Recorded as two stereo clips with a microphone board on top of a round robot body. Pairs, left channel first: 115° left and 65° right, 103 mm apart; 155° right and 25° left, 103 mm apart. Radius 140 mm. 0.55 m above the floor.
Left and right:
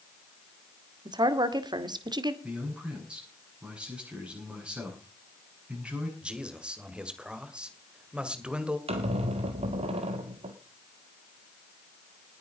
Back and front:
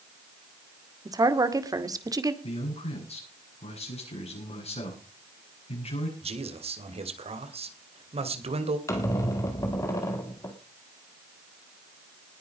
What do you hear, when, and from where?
1.1 s a woman speaking: 25° right, 2 m
2.4 s a man speaking: 145° right, 8.5 m
6.2 s a man speaking: 15° left, 2.5 m
8.9 s a squeak: 95° right, 2 m